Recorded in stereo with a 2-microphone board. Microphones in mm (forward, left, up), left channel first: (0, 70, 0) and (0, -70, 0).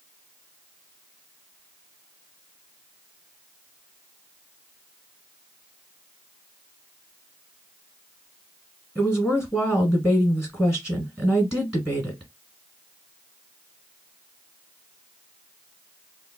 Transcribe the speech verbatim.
It was worthwhile debating this question, and I did debate it.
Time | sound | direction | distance
8.9 | a woman speaking | 5° right (ahead or behind) | 1.8 m